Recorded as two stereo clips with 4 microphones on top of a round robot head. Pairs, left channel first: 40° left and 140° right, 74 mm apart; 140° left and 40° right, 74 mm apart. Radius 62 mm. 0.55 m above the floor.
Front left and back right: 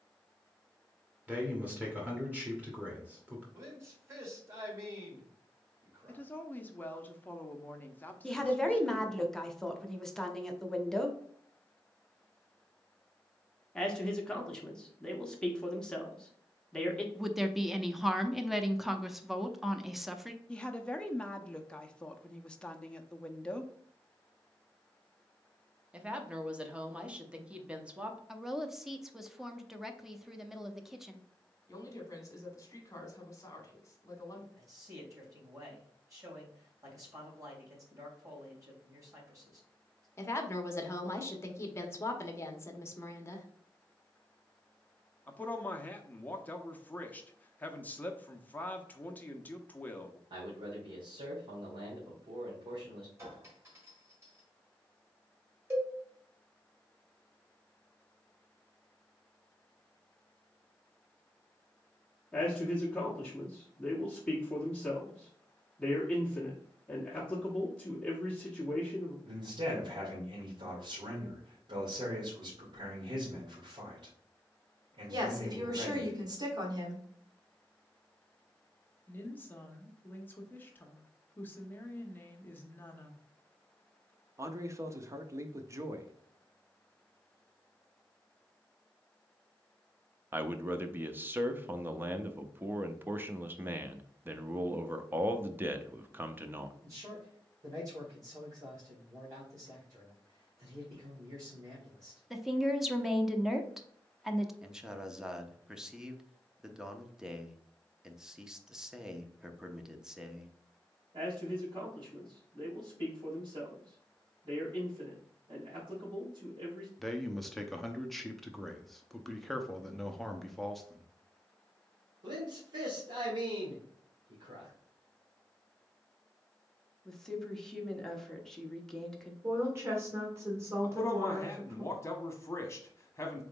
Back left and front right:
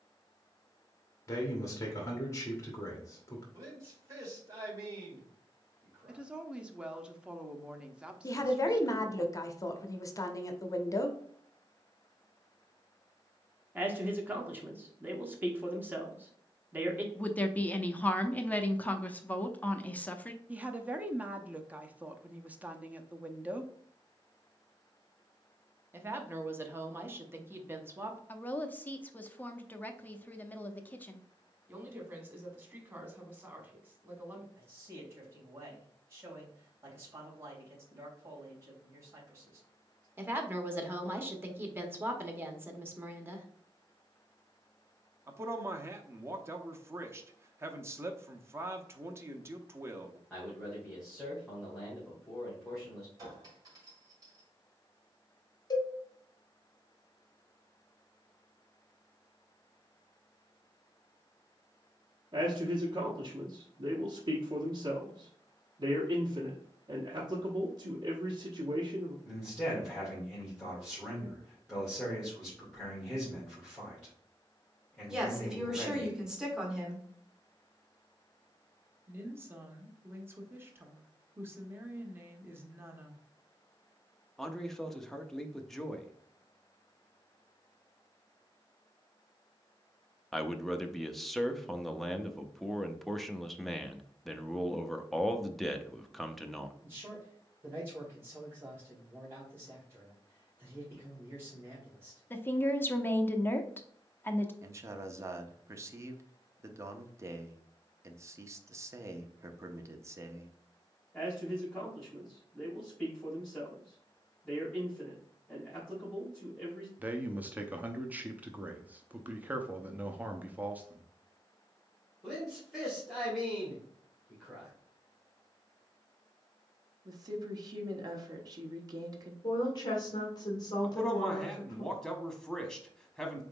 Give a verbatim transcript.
Then you must take a hundred sheep to graze. Clint's fist, I mean. It is always well to follow a morning's absence. He had a very mad look, I thought, when he was standing at the window. As to his accomplishments, they will speak for themselves. They are it. Would there be any harm in letting Congress vote on a suffrage? He had a very mad look, I thought, when he was standing at the window. If Abner was at home, I should think he'd been swapped. A row of seats was formed directly through the middle of the kitchen. The only difference is that the streetcars have a sour taste, like a London. I see it drifting away, showing like a spot of light against the dark foliage of near cypresses. If Abner was at home, I should think he'd been swapping again, said Miss Miranda. I put on my hat and walked out refreshed, having slept from five twenty until twelve. I would rather be a serf on the land of a poor and portionless... As to his accomplishments, they will speak for themselves. They are infinite and applicable to every situation. Instead of having any thought of surrender, Belisarius was preparing his men for fight. And yes, if you were sure you can stick on him. Ninsan links with Ishtar, whose Sumerian name is Nana. Andre felt his heart leap with joy. I would rather be a serf on the land of a poor and portionless man than rule over all the dead who have come to naught. In short, the night's work had so exhausted and worn out this actor that he had become a mere somnambulist. The fingers remained inert, and the... And Shahrazad perceived the dawn of day and ceased to say her permitted say. As to his accomplishments, they will speak for themselves. They are infinite and applicable to every... Today you must take a hundred sheep to graze, but be careful that no harm befalls them. Clint's fist, I mean, he cried. With superhuman effort, she regained... Boiled chestnuts and salted... I put on my hat and walked out refreshed, having...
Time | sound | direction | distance
1.3 | a man speaking | 160° left | 1.3 m
3.5 | a man speaking | 90° right | 2 m
6.1 | a woman speaking | 20° left | 0.7 m
8.2 | a woman speaking | 120° left | 0.8 m
13.8 | a man speaking | 25° right | 1.2 m
17.1 | a woman speaking | 135° left | 0.7 m
20.5 | a woman speaking | 10° right | 0.6 m
25.9 | a woman speaking | 75° right | 0.9 m
28.3 | a woman speaking | 140° left | 0.6 m
31.7 | a woman speaking | 10° left | 1.7 m
34.6 | a man speaking | 95° right | 2.5 m
40.2 | a woman speaking | 5° left | 1.0 m
45.3 | a man speaking | 15° right | 0.8 m
50.3 | a man speaking | 130° right | 2.0 m
53.2 | a clink | 85° right | 2.5 m
55.7 | a cowbell | 160° left | 2 m
62.3 | a man speaking | 40° right | 1.3 m
69.2 | a man speaking | 135° right | 2 m
75.1 | a woman speaking | 120° right | 1.6 m
79.1 | a woman speaking | 5° right | 1.1 m
84.4 | a man speaking | 140° right | 0.7 m
90.3 | a man speaking | 135° right | 0.6 m
96.8 | a man speaking | 100° right | 1.8 m
102.3 | a woman speaking | 135° left | 0.6 m
104.6 | a man speaking | 65° right | 0.8 m
111.1 | a man speaking | 135° right | 2.5 m
117.0 | a man speaking | 45° right | 0.6 m
122.2 | a man speaking | 130° right | 1.8 m
127.0 | a woman speaking | 45° right | 1.2 m
129.4 | a woman speaking | 165° left | 1.6 m
130.8 | a man speaking | 55° left | 1.2 m